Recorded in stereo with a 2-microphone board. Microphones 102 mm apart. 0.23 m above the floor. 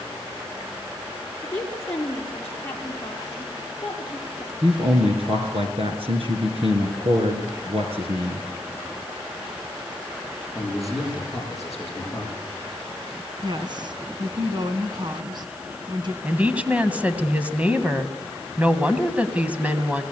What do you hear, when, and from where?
1.4 s a woman speaking: 20° left (ahead or behind), 5 m
4.6 s a man speaking: 65° right (ahead or behind), 3 m
10.6 s a man speaking: centre (ahead or behind), 7.5 m
13.4 s a woman speaking: 45° right (ahead or behind), 1.9 m
16.2 s a woman speaking: 15° right (ahead or behind), 1.6 m